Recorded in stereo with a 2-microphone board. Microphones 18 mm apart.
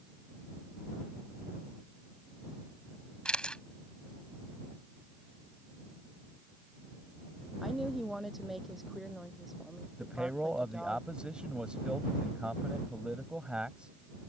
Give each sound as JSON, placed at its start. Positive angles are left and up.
{"t": 3.2, "sound": "a camera shutter", "side_deg": 80}
{"t": 7.6, "sound": "a woman speaking", "side_deg": -10}
{"t": 10.0, "sound": "a man speaking", "side_deg": -75}